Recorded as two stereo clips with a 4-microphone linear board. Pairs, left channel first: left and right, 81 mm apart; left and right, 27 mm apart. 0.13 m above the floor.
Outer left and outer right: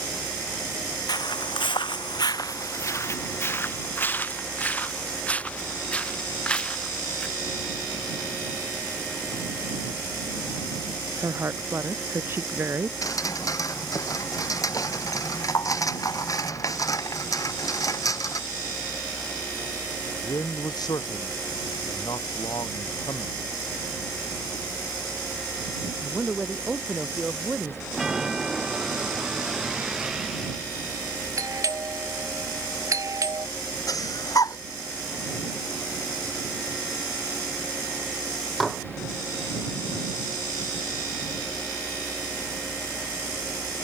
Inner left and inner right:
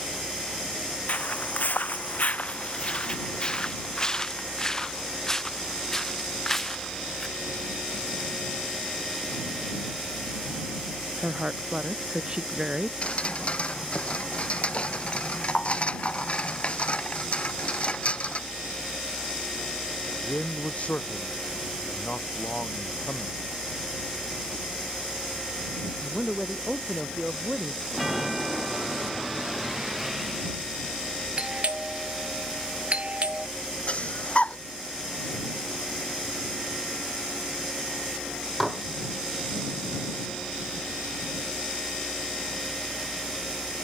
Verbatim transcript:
Her heart fluttered, her cheek varied. The end would shorten, and not long in coming. I wonder where the old Pinocchio would is.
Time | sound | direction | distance
1.1 | footsteps | 60° left (ahead or behind) | ?
11.2 | a woman speaking | 30° right (ahead or behind) | ?
13.0 | dripping | 45° left (ahead or behind) | ?
20.2 | a man speaking | 55° left (ahead or behind) | ?
26.0 | a man speaking | 10° right (ahead or behind) | ?
27.9 | a chime | 5° right (ahead or behind) | ?
31.4 | a doorbell | 45° right (ahead or behind) | ?
33.9 | breathing | 45° left (ahead or behind) | ?
38.6 | dishes clattering | centre (ahead or behind) | ?